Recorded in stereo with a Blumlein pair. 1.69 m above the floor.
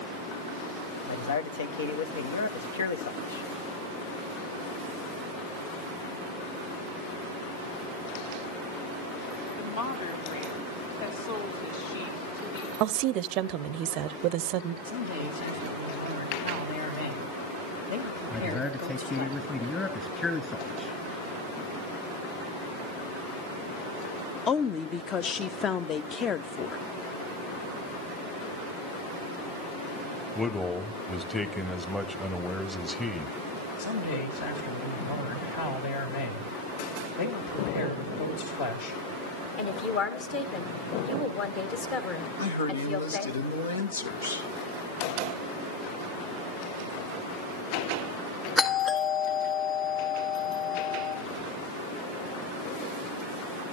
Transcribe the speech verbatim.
My desire to take Katie with me to Europe is purely selfish. The modern man has sold his sheep to the... I'll see this gentleman, he said, with a sudden... Some days I think we'll learn how they are made. They were prepared. My desire to take Katie with me to Europe is purely selfish. Only because she found they cared for her. Woodall was taken as much unawares as he. Some days after we learn how they are made, they were prepared with goat's flesh. And if you are mistaken, you will one day discover it. I heard you listed in the land search.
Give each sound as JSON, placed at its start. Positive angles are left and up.
{"t": 1.1, "sound": "a man speaking", "azimuth_deg": 65, "distance_m": 1.3}
{"t": 9.6, "sound": "a woman speaking", "azimuth_deg": 60, "distance_m": 2.5}
{"t": 12.8, "sound": "a woman speaking", "azimuth_deg": -40, "distance_m": 0.6}
{"t": 14.8, "sound": "a man speaking", "azimuth_deg": 60, "distance_m": 2.5}
{"t": 18.3, "sound": "a man speaking", "azimuth_deg": 20, "distance_m": 2.5}
{"t": 24.5, "sound": "a woman speaking", "azimuth_deg": 25, "distance_m": 0.8}
{"t": 30.4, "sound": "a man speaking", "azimuth_deg": 5, "distance_m": 1.1}
{"t": 33.8, "sound": "a man speaking", "azimuth_deg": 55, "distance_m": 2.5}
{"t": 39.6, "sound": "a woman speaking", "azimuth_deg": 40, "distance_m": 2.5}
{"t": 42.4, "sound": "a man speaking", "azimuth_deg": 70, "distance_m": 1.4}
{"t": 48.6, "sound": "a doorbell", "azimuth_deg": 15, "distance_m": 2.0}